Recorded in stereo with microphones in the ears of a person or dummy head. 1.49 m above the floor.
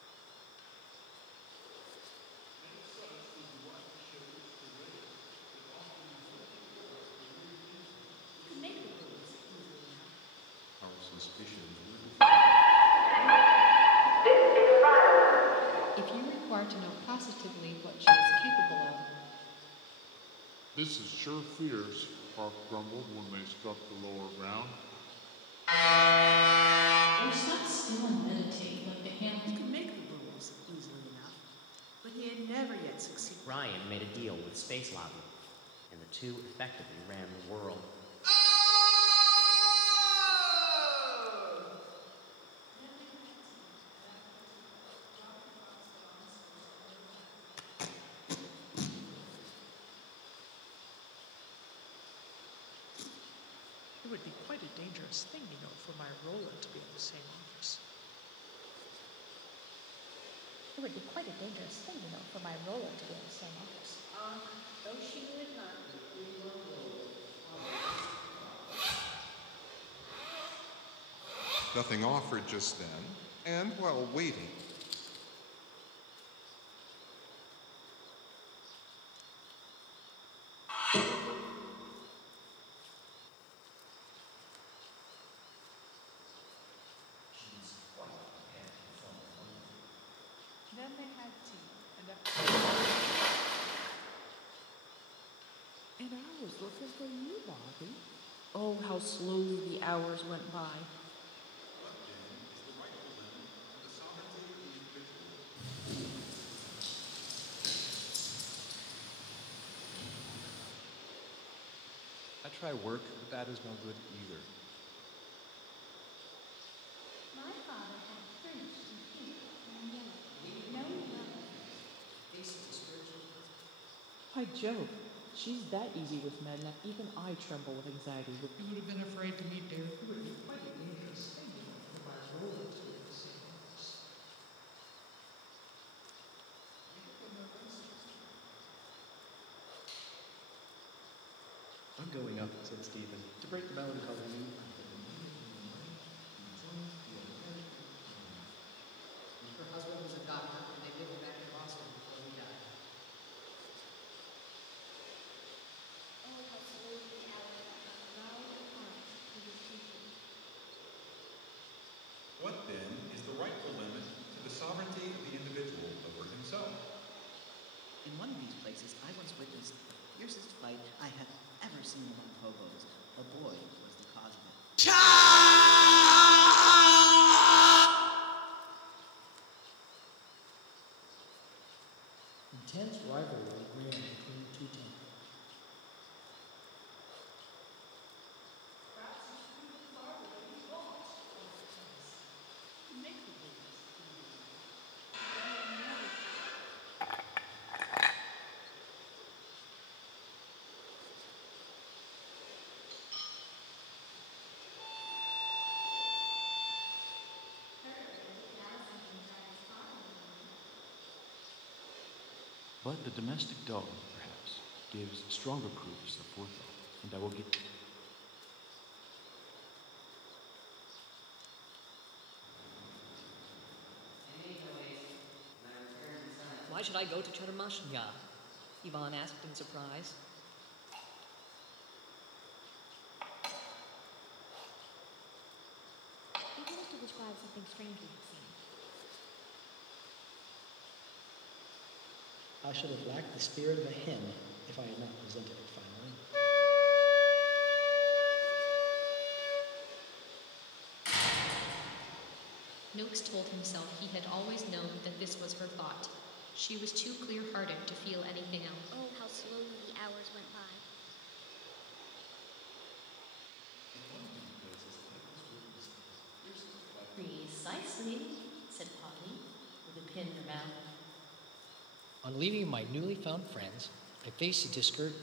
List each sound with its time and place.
2.6 s a man speaking: 25° right (ahead or behind), 3.5 m; by 9.4 s 85° left, 6.5 m
8.4 s a woman speaking: 10° left (ahead or behind), 2.5 m
10.8 s a man speaking: 65° left (ahead or behind), 1.8 m
12.2 s a fire alarm: centre (ahead or behind), 3.5 m
16.0 s a woman speaking: 35° left (ahead or behind), 1.5 m
18.1 s a piano: 55° left (ahead or behind), 0.6 m
20.8 s a man speaking: 20° right (ahead or behind), 1.0 m
25.7 s a car horn: 65° left (ahead or behind), 2.5 m
27.2 s a woman speaking: 45° left (ahead or behind), 3 m
29.5 s a woman speaking: 70° right (ahead or behind), 1.2 m
33.5 s a man speaking: 10° left (ahead or behind), 0.9 m
38.2 s a scream: 55° right (ahead or behind), 1.7 m
42.7 s a woman speaking: 30° left (ahead or behind), 6.5 m
47.6 s tape being pulled: 55° left (ahead or behind), 0.9 m
54.0 s a woman speaking: 70° left (ahead or behind), 0.8 m
60.8 s a woman speaking: 20° right (ahead or behind), 0.9 m
64.1 s a woman speaking: centre (ahead or behind), 3.5 m
65.8 s a man speaking: 30° left (ahead or behind), 7 m
67.5 s a zipper: 10° right (ahead or behind), 3.5 m
71.7 s a man speaking: 50° left (ahead or behind), 0.7 m
74.6 s scissors: 45° left (ahead or behind), 1.6 m
80.7 s dishes clattering: 5° left (ahead or behind), 0.7 m
87.3 s a man speaking: 5° right (ahead or behind), 7.5 m
90.7 s a woman speaking: 15° left (ahead or behind), 1.3 m
92.2 s a splash: 5° left (ahead or behind), 2.5 m
96.0 s a woman speaking: 5° left (ahead or behind), 0.6 m
98.5 s a woman speaking: 20° left (ahead or behind), 0.8 m
101.8 s a man speaking: 80° left, 3.5 m
105.6 s running footsteps: 70° left (ahead or behind), 5.5 m; by 110.8 s 60° left (ahead or behind), 3.5 m
112.4 s a man speaking: centre (ahead or behind), 0.7 m
117.3 s a woman speaking: 20° left (ahead or behind), 1.7 m
120.3 s a man speaking: 85° left, 3.5 m
124.3 s a woman speaking: 30° right (ahead or behind), 0.6 m
128.6 s a woman speaking: 60° right (ahead or behind), 1.6 m
130.0 s a woman speaking: 85° left, 2.5 m
136.8 s a man speaking: 45° left (ahead or behind), 4.5 m
139.9 s a finger snap: 75° left (ahead or behind), 5 m
142.0 s a man speaking: 20° right (ahead or behind), 1.6 m
144.6 s a man speaking: 65° left (ahead or behind), 2.5 m
149.6 s a man speaking: 75° left (ahead or behind), 3.5 m
156.2 s a woman speaking: 30° left (ahead or behind), 3 m
158.1 s a woman speaking: 10° left (ahead or behind), 1.6 m
162.4 s a man speaking: 50° right (ahead or behind), 1.9 m
168.1 s a man speaking: 65° right (ahead or behind), 1.1 m
174.8 s a scream: 60° left (ahead or behind), 1.4 m
182.5 s a man speaking: 65° left (ahead or behind), 1.0 m
183.9 s a snare drum: 70° left (ahead or behind), 3.5 m
188.9 s a woman speaking: 10° left (ahead or behind), 6.5 m
192.8 s a woman speaking: 5° right (ahead or behind), 2 m
195.1 s a squeak: 40° left (ahead or behind), 1.6 m
197.0 s a clink: 20° left (ahead or behind), 0.6 m
202.9 s cutlery clinking: 10° left (ahead or behind), 2 m
204.8 s a violin: 5° left (ahead or behind), 1.5 m
207.8 s a woman speaking: 80° left, 2.5 m
212.8 s a man speaking: 5° left (ahead or behind), 0.7 m
217.5 s a snare drum: 50° right (ahead or behind), 0.7 m
222.4 s an explosion: 60° left (ahead or behind), 5.5 m
224.2 s a man speaking: 30° left (ahead or behind), 7 m
226.7 s a man speaking: 30° right (ahead or behind), 0.7 m
230.9 s cutlery clinking: 5° right (ahead or behind), 3 m
236.6 s a woman speaking: 45° left (ahead or behind), 0.7 m
242.6 s a man speaking: 40° right (ahead or behind), 1.2 m
246.3 s a flute: 15° left (ahead or behind), 0.7 m
251.1 s a door slam: 50° left (ahead or behind), 6 m
252.9 s a woman speaking: 65° left (ahead or behind), 1.5 m
258.9 s a woman speaking: 70° right (ahead or behind), 0.6 m
263.9 s a man speaking: 45° left (ahead or behind), 3 m
267.2 s a woman speaking: 5° right (ahead or behind), 2.5 m
272.2 s a man speaking: 30° right (ahead or behind), 0.6 m